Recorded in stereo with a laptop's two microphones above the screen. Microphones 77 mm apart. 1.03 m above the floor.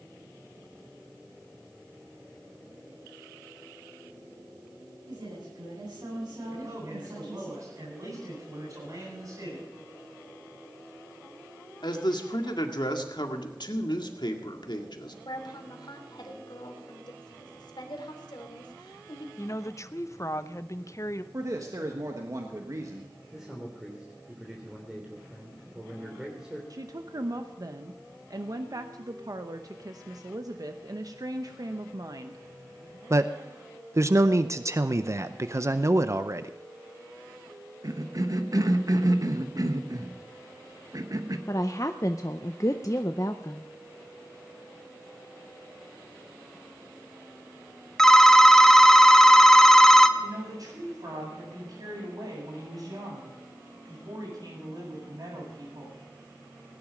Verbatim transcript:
Is it as good as so-and-so? No, it's the lowest, and at least includes a land institute. As this printed address covered two newspaper pages, whereupon the hot-headed girl pleaded suspended hostilities. You know, the tree frog had been carried... For this, there is more than one good reason. This humble priest, he predicted one day to a friend, will render great research. She took her muff then, and went back to the parlor to kiss Miss Elizabeth in a strange frame of mind. But there's no need to tell me that, because I know it already. But I have been told a good deal about them. You know, the tree frog had been carried away when he was young, before he came to live with the meadow people.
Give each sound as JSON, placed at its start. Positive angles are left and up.
{"t": 5.1, "sound": "a woman speaking", "side_deg": -70, "distance_m": 9.5}
{"t": 6.5, "sound": "a man speaking", "side_deg": -50, "distance_m": 9.5}
{"t": 11.8, "sound": "a man speaking", "side_deg": 75, "distance_m": 2.0}
{"t": 15.2, "sound": "a woman speaking", "side_deg": 70, "distance_m": 3.0}
{"t": 19.4, "sound": "a woman speaking", "side_deg": 40, "distance_m": 0.8}
{"t": 21.3, "sound": "a man speaking", "side_deg": -45, "distance_m": 1.3}
{"t": 23.3, "sound": "a man speaking", "side_deg": -10, "distance_m": 3.0}
{"t": 26.7, "sound": "a woman speaking", "side_deg": -50, "distance_m": 0.7}
{"t": 33.1, "sound": "a man speaking", "side_deg": -40, "distance_m": 0.6}
{"t": 37.8, "sound": "a cough", "side_deg": -50, "distance_m": 1.0}
{"t": 41.5, "sound": "a woman speaking", "side_deg": 45, "distance_m": 0.6}
{"t": 48.0, "sound": "a phone ringing", "side_deg": 10, "distance_m": 0.9}
{"t": 50.2, "sound": "a woman speaking", "side_deg": -60, "distance_m": 8.5}